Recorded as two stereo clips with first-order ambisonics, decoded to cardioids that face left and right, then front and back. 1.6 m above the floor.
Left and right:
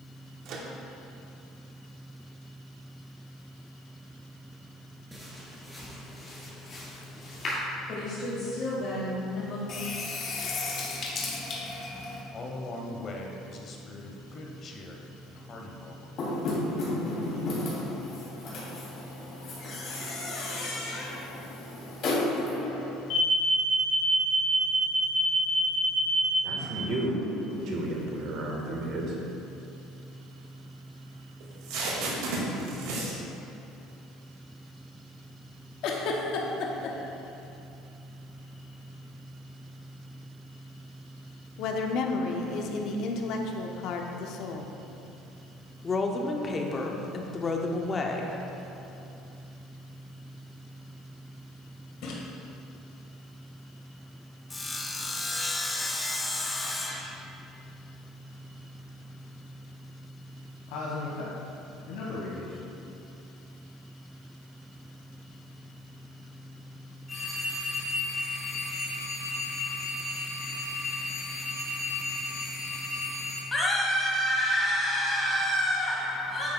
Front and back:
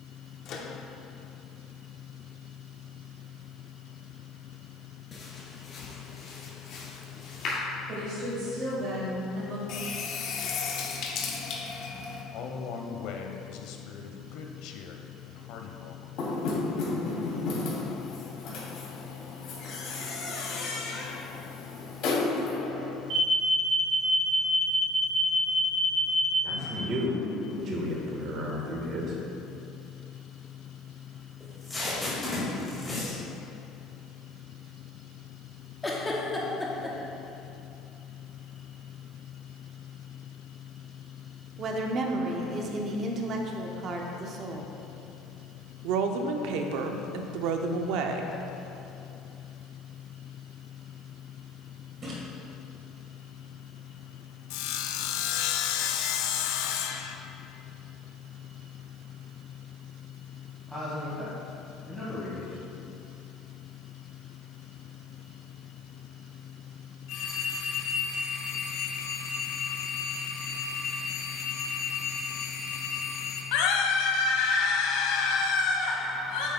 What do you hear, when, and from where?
0.5 s a microwave: 50° right, 0.9 m
5.1 s footsteps: 25° right, 1.6 m; by 7.5 s 40° left, 2.5 m
7.9 s a woman speaking: 135° left, 1.8 m
9.7 s a running tap: 40° left, 1.1 m
12.3 s a man speaking: 30° left, 0.9 m
16.2 s knocking: 40° left, 2.5 m
23.1 s an alarm: 140° left, 2 m
26.4 s a man speaking: 135° right, 1.3 m
31.4 s tape being pulled: 85° right, 1.9 m
35.8 s a giggle: 85° left, 0.8 m
41.6 s a woman speaking: 130° left, 0.7 m
45.8 s a woman speaking: 165° left, 0.6 m
52.0 s a splash: 120° left, 1.5 m
54.5 s sawing: 10° left, 0.5 m
60.7 s a man speaking: 95° left, 1.5 m
67.1 s a phone ringing: 15° left, 1.4 m
73.5 s a scream: 15° left, 1.8 m